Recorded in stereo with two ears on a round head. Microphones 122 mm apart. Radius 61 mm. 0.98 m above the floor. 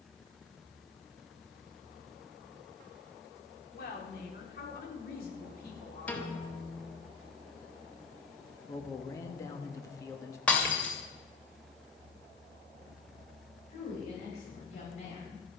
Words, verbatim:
Well, neighbor, how unreasonable people are. Robo ran down into the field and took. Truly an excellent young man.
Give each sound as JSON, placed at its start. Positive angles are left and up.
{"t": 3.7, "sound": "a woman speaking", "side_deg": 70, "distance_m": 3.5}
{"t": 6.1, "sound": "a piano", "side_deg": 10, "distance_m": 1.7}
{"t": 8.7, "sound": "a man speaking", "side_deg": 25, "distance_m": 1.5}
{"t": 10.5, "sound": "breaking glass", "side_deg": 10, "distance_m": 2.0}
{"t": 13.7, "sound": "a woman speaking", "side_deg": 55, "distance_m": 4.5}